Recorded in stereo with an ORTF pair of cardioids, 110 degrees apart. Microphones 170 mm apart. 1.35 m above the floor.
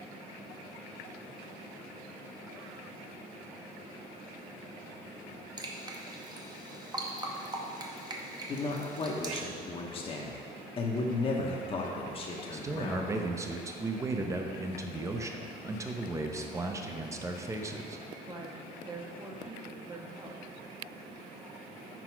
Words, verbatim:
Did not quite wish that you understand, and would never have thought of it if she had turned Still around. In our bathing suits, we waded out into the ocean until the waves splashed against our faces.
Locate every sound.
5.6 s dripping: 25° right, 0.8 m
8.5 s a man speaking: 35° left, 0.8 m
12.5 s a man speaking: 20° right, 0.6 m
18.3 s a woman speaking: 25° right, 0.9 m